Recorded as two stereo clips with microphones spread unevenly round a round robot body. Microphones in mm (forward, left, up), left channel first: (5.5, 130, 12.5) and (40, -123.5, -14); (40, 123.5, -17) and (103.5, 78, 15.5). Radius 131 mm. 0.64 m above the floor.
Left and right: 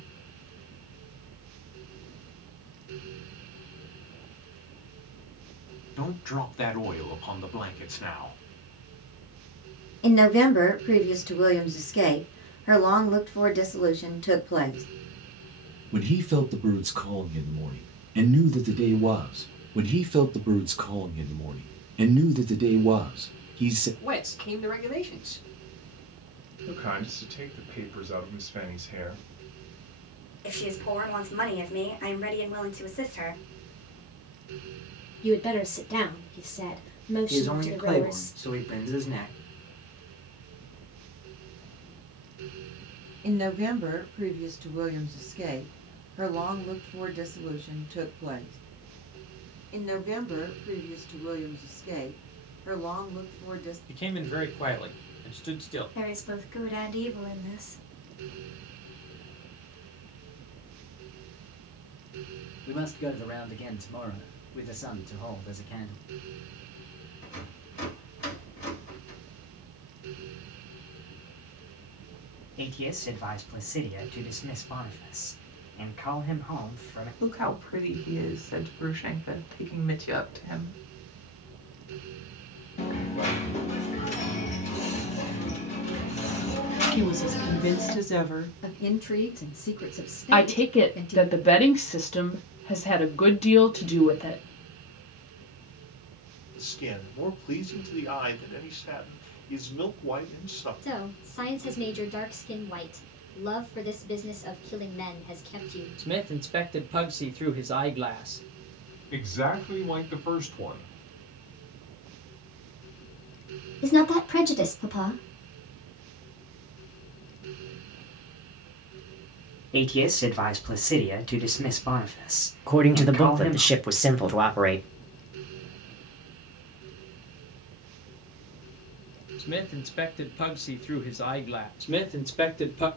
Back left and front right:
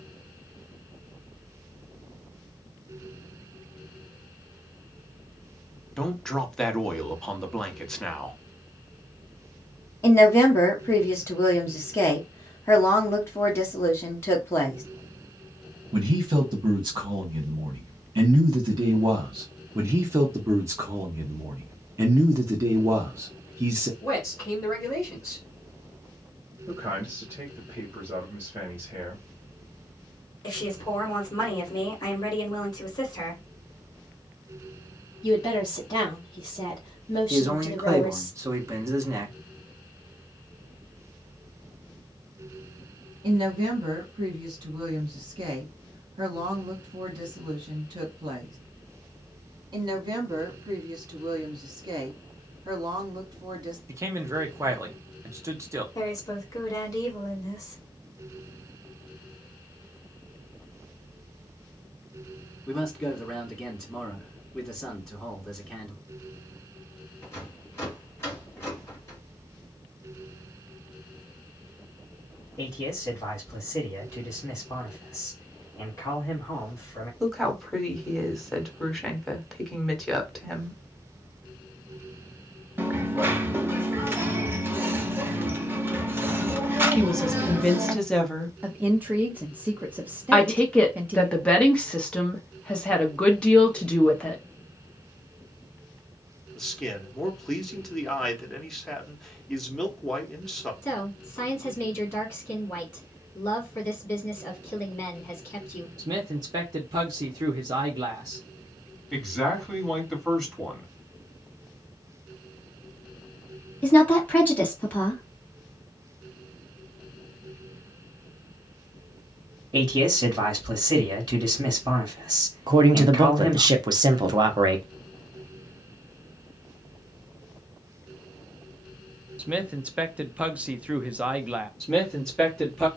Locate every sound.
6.0 s a man speaking: 75° left, 0.9 m
10.0 s a woman speaking: 145° left, 0.9 m
15.9 s a man speaking: 60° right, 1.0 m
19.8 s a man speaking: 110° right, 0.5 m
24.0 s a man speaking: 155° left, 1.4 m
26.7 s a man speaking: 125° right, 1.2 m
30.4 s a woman speaking: 160° left, 1.2 m
35.2 s a woman speaking: 165° left, 0.9 m
37.3 s a man speaking: 30° left, 1.0 m
43.2 s a woman speaking: 65° right, 1.1 m
49.7 s a woman speaking: 10° left, 1.7 m
53.9 s a man speaking: 35° left, 0.8 m
56.0 s a woman speaking: 140° left, 1.1 m
62.7 s a man speaking: 90° left, 1.7 m
67.2 s a rattle: 155° left, 1.7 m
72.6 s a man speaking: 165° left, 1.6 m
77.2 s a woman speaking: 65° left, 1.4 m
82.8 s a dropped coin: 30° left, 0.8 m
87.0 s a woman speaking: 115° left, 0.8 m
88.6 s a woman speaking: 55° left, 0.7 m
90.3 s a woman speaking: 160° left, 0.6 m
96.5 s a man speaking: 80° left, 1.2 m
100.8 s a woman speaking: 140° left, 1.6 m
106.0 s a man speaking: 65° right, 0.6 m
109.1 s a man speaking: 80° left, 1.8 m
113.8 s a woman speaking: 125° left, 1.5 m
119.7 s a man speaking: 10° left, 1.5 m
122.7 s a man speaking: 5° right, 0.6 m
129.4 s a man speaking: 65° left, 0.6 m
131.8 s a man speaking: 150° left, 1.2 m